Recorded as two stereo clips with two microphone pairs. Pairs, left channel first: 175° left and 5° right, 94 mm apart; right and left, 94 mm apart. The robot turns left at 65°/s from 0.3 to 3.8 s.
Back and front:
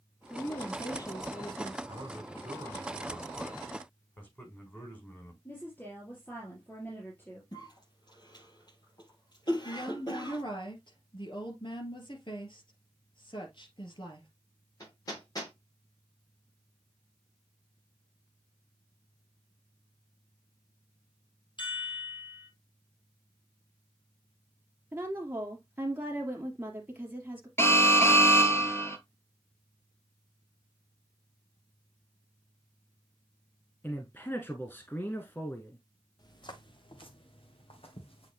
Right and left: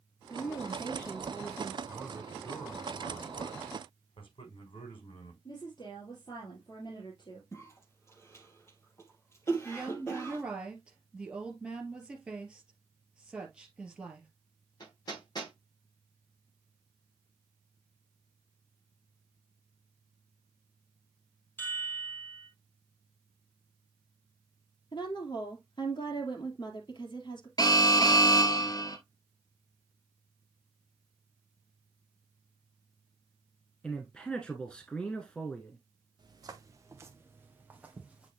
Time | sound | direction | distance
0.3 | a woman speaking | 125° right | 1.8 m
1.9 | a man speaking | 10° left | 7 m
5.5 | a woman speaking | 120° right | 3 m
7.5 | a cough | 150° right | 3 m
9.7 | a woman speaking | 165° left | 2.5 m
14.8 | hammering | 135° right | 5.5 m
21.6 | a chime | 160° right | 4 m
24.9 | a woman speaking | 75° right | 2 m
27.6 | an alarm | 130° right | 1.3 m
33.8 | a man speaking | 160° right | 1.2 m
36.2 | footsteps | 130° left | 1.8 m